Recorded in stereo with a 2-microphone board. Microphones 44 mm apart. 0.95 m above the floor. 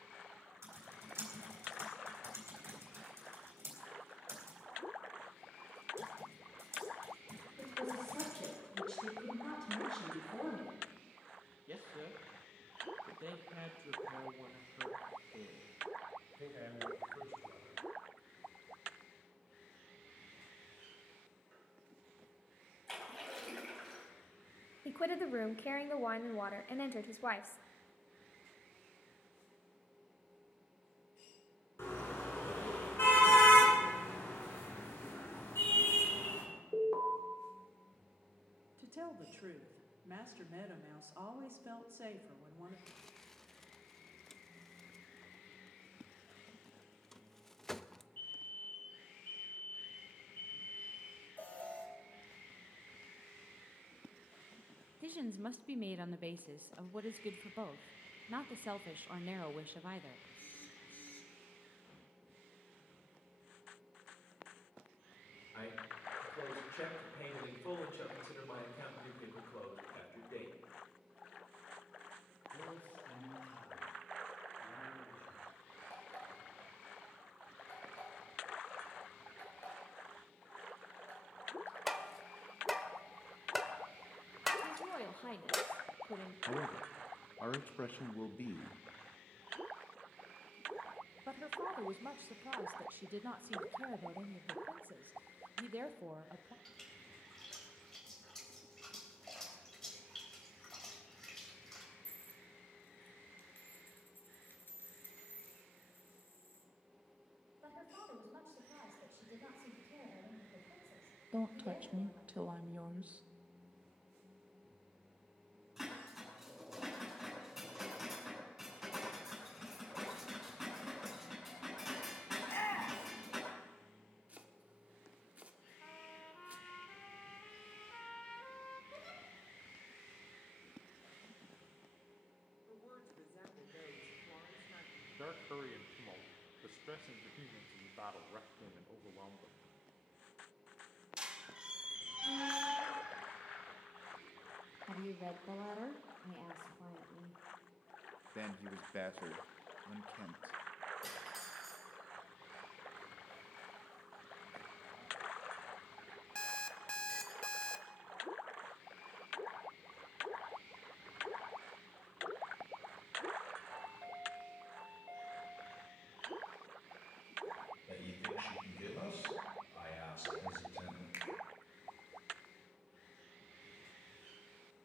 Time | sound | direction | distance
0.6 | typing on a keyboard | 85° right | 4 m
7.6 | a woman speaking | 20° left (ahead or behind) | 7 m
11.7 | a man speaking | 45° right (ahead or behind) | 1.2 m
16.4 | a man speaking | 80° right | 4.5 m
22.9 | a splash | 10° left (ahead or behind) | 4.5 m
24.9 | a woman speaking | 55° left (ahead or behind) | 0.6 m
31.8 | a car horn | 70° left (ahead or behind) | 4.5 m
36.7 | an alarm | 15° right (ahead or behind) | 3 m
38.8 | a woman speaking | 60° right (ahead or behind) | 1.5 m
42.9 | crumpling | 10° left (ahead or behind) | 0.5 m
48.2 | a fire alarm | 50° left (ahead or behind) | 8 m
51.4 | an alarm | 45° left (ahead or behind) | 2.5 m
55.0 | a woman speaking | 40° right (ahead or behind) | 0.5 m
60.4 | a phone buzzing | 45° left (ahead or behind) | 1.6 m
65.5 | a man speaking | 75° left (ahead or behind) | 4 m
72.5 | a man speaking | 45° left (ahead or behind) | 9.5 m
75.9 | an alarm clock | 80° left | 6 m
81.9 | tapping | centre (ahead or behind) | 1.3 m
84.6 | a woman speaking | 35° left (ahead or behind) | 1.0 m
86.5 | a man speaking | 45° left (ahead or behind) | 0.8 m
91.3 | a woman speaking | 40° right (ahead or behind) | 0.7 m
96.7 | a splash | 10° left (ahead or behind) | 4.5 m
102.0 | a dropped coin | 50° left (ahead or behind) | 2.5 m
107.6 | a woman speaking | 80° right | 4 m
111.3 | a woman speaking | 30° right (ahead or behind) | 0.8 m
115.8 | dishes clattering | 10° right (ahead or behind) | 7 m
122.4 | a shout | 65° left (ahead or behind) | 1.9 m
124.3 | chopping | 35° right (ahead or behind) | 1.2 m
125.8 | a trumpet | 20° left (ahead or behind) | 1.3 m
128.9 | a giggle | 5° left (ahead or behind) | 4 m
132.7 | a woman speaking | 55° left (ahead or behind) | 2 m
135.2 | a man speaking | 20° right (ahead or behind) | 0.9 m
141.2 | a squeak | 20° right (ahead or behind) | 0.8 m
144.9 | a woman speaking | 20° right (ahead or behind) | 0.8 m
148.3 | a man speaking | 35° right (ahead or behind) | 0.6 m
151.0 | cutlery clinking | centre (ahead or behind) | 4.5 m
156.3 | an alarm clock | 25° left (ahead or behind) | 0.6 m
163.7 | a chime | 40° right (ahead or behind) | 2 m
167.9 | a man speaking | 65° left (ahead or behind) | 5.5 m
171.1 | a finger snap | 75° right (ahead or behind) | 1.8 m